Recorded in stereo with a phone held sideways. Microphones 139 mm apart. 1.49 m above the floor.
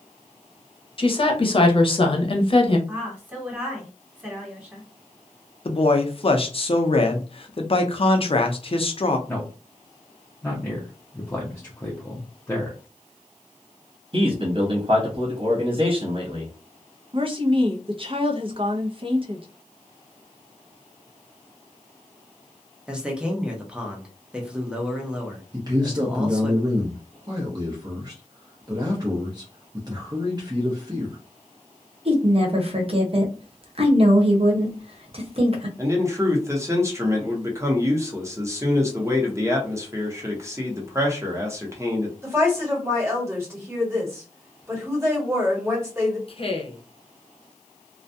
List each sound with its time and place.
1.0 s a woman speaking: 40° left (ahead or behind), 0.7 m
2.9 s a woman speaking: 10° right (ahead or behind), 1.4 m
5.7 s a man speaking: 45° left (ahead or behind), 0.5 m
9.3 s a man speaking: 15° left (ahead or behind), 0.6 m
14.1 s a man speaking: 45° right (ahead or behind), 0.9 m
17.1 s a woman speaking: 40° right (ahead or behind), 0.6 m
22.9 s a man speaking: 5° right (ahead or behind), 0.7 m
25.5 s a man speaking: 30° right (ahead or behind), 0.7 m
32.0 s a woman speaking: 45° right (ahead or behind), 0.8 m
35.8 s a man speaking: 20° right (ahead or behind), 0.9 m
42.2 s a woman speaking: 20° right (ahead or behind), 1.2 m
46.3 s a woman speaking: 45° left (ahead or behind), 0.6 m